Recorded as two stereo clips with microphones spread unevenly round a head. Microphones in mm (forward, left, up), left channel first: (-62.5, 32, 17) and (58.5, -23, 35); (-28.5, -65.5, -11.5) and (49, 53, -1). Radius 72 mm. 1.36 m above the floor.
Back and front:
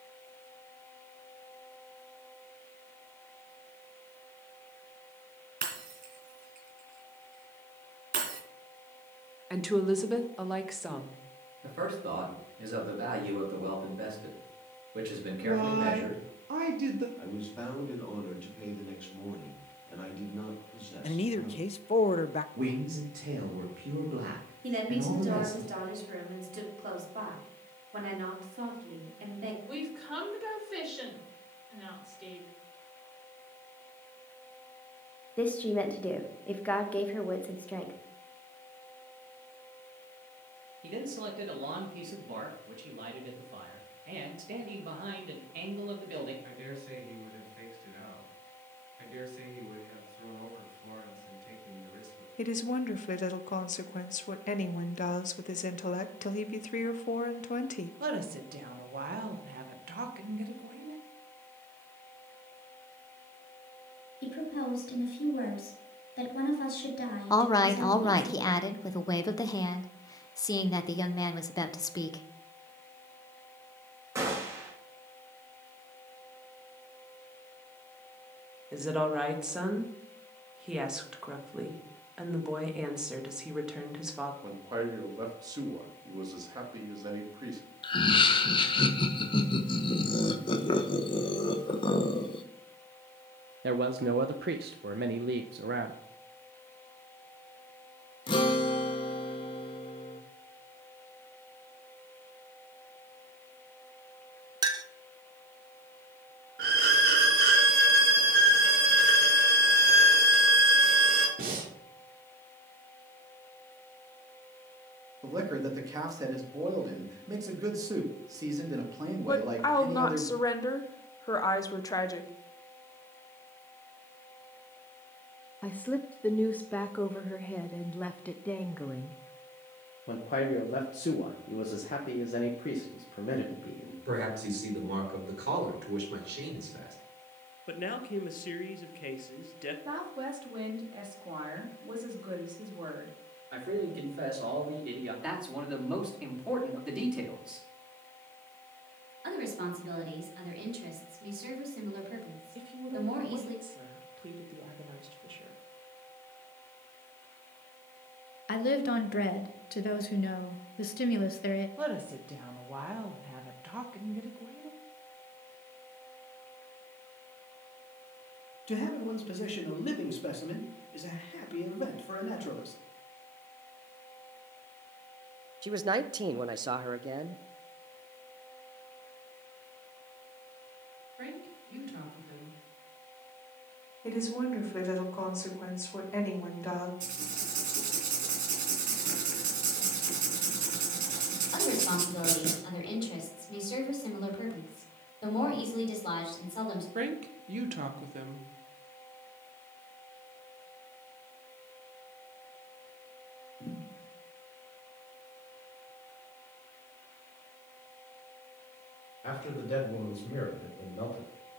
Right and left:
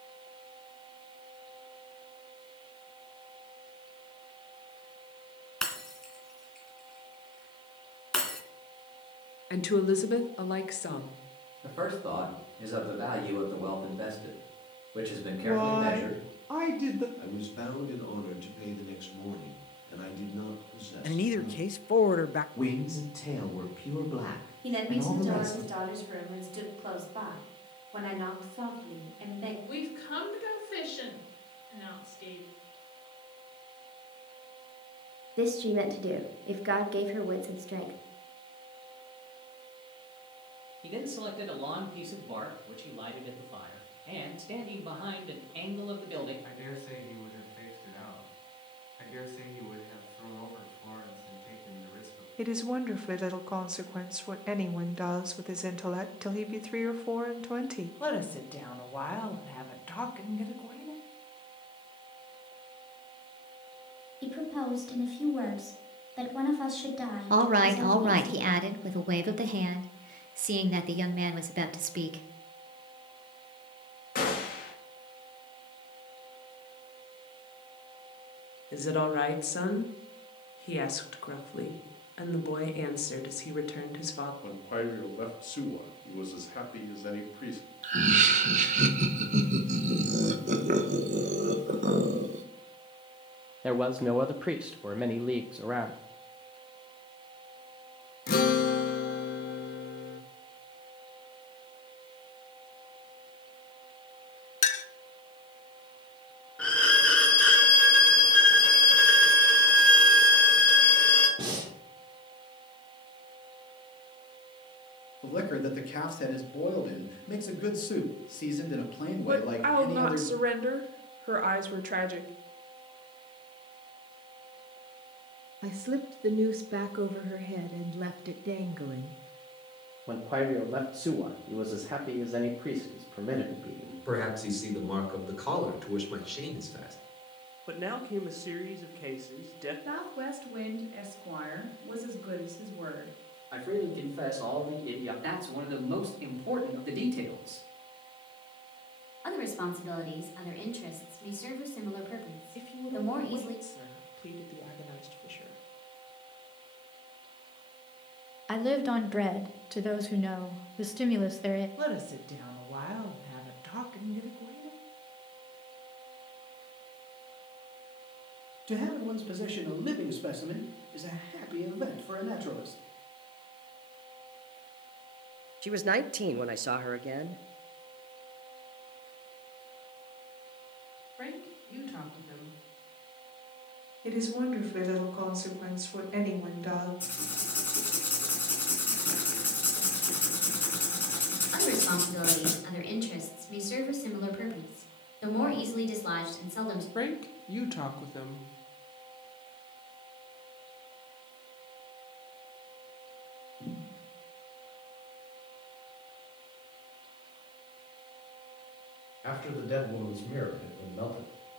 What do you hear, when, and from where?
5.6 s breaking glass: 35° right, 2.5 m
9.5 s a woman speaking: 115° right, 1.2 m
11.6 s a man speaking: straight ahead, 3 m
15.4 s a woman speaking: 20° right, 1.0 m
17.2 s a man speaking: 125° right, 3.5 m
21.0 s a man speaking: 155° right, 0.5 m
22.6 s a man speaking: 55° right, 1.9 m
24.6 s a woman speaking: 10° left, 4 m
29.7 s a woman speaking: 110° right, 4 m
35.4 s a woman speaking: 75° left, 1.3 m
40.8 s a man speaking: 5° left, 2 m
46.4 s a man speaking: 50° right, 4.5 m
52.4 s a woman speaking: 145° left, 0.9 m
58.0 s a woman speaking: 45° right, 1.6 m
64.2 s a woman speaking: 140° left, 3 m
67.3 s a woman speaking: 95° left, 0.8 m
74.2 s a gunshot: 95° right, 2.0 m
78.7 s a woman speaking: 110° right, 1.7 m
84.4 s a man speaking: 90° right, 2 m
87.8 s laughter: 100° left, 1.1 m
93.6 s a man speaking: 25° right, 0.7 m
98.3 s a guitar: 150° right, 1.3 m
104.6 s a clink: 85° right, 0.9 m
106.6 s a violin: 40° right, 2.5 m
111.4 s breathing: straight ahead, 3 m
115.2 s a man speaking: 90° right, 2 m
119.3 s a woman speaking: 95° left, 1.1 m
125.6 s a woman speaking: 80° left, 0.6 m
130.1 s a man speaking: 125° left, 1.3 m
134.1 s a man speaking: 30° right, 4 m
137.7 s a man speaking: 130° left, 1.2 m
139.8 s a woman speaking: 35° left, 2 m
143.5 s a man speaking: 5° right, 4 m
145.2 s a man speaking: 60° left, 3 m
149.2 s a woman speaking: 45° right, 3 m
152.6 s a woman speaking: 80° right, 1.7 m
158.5 s a woman speaking: 145° left, 1.2 m
161.8 s a woman speaking: 55° left, 1.2 m
168.7 s a man speaking: 115° left, 2 m
175.6 s a man speaking: 35° left, 0.6 m
181.2 s a woman speaking: 40° right, 4.5 m
184.0 s a woman speaking: 80° left, 3 m
187.0 s writing: 45° right, 3 m
191.5 s a woman speaking: 145° right, 4 m
196.9 s a woman speaking: 60° right, 1.2 m
203.6 s a thud: 175° right, 1.8 m
209.2 s a man speaking: 160° right, 3 m